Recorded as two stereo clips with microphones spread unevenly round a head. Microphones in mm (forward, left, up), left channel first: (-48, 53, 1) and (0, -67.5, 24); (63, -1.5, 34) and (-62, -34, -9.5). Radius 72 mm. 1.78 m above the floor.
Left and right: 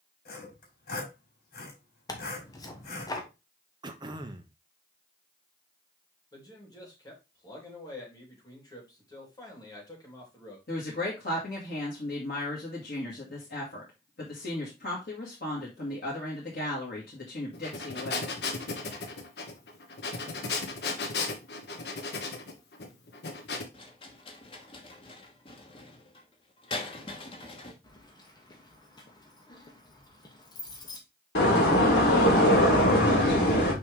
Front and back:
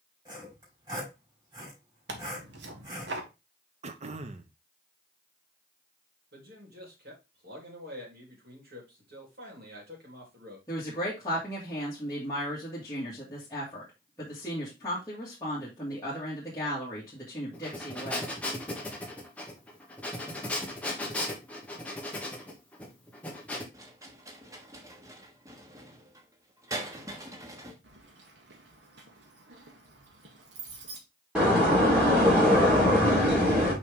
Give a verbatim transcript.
But Jim just kept plugging away at me between trips until finally I took him off the road. There was a great clapping of hands from the admirers of the juniors at this effort, but the seniors promptly responded from the other end of the gallery to the tune of Dixie Way.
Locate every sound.
0.2 s sawing: 125° left, 4.5 m
2.1 s tearing paper: straight behind, 1.4 m
3.8 s throat clearing: 115° right, 0.8 m
6.3 s a man speaking: 175° left, 3.5 m
10.7 s a woman speaking: 75° left, 2 m
17.5 s breathing: 95° left, 1.3 m
23.7 s a rattle: 110° left, 1.2 m
27.8 s keys jangling: 175° left, 1.7 m
31.4 s a door slam: 105° left, 3 m